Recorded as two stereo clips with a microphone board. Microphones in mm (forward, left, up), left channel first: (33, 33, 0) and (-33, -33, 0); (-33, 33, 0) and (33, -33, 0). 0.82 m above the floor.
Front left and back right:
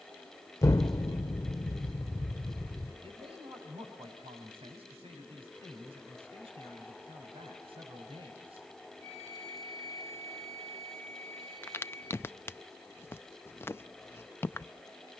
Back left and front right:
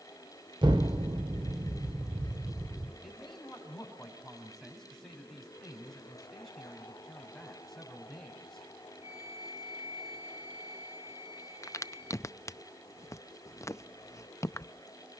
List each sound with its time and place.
0.6 s an explosion: 10° right, 1.3 m
3.0 s a man speaking: 140° right, 7 m
9.0 s a flute: 40° right, 7.5 m
11.6 s a crack: 95° left, 0.5 m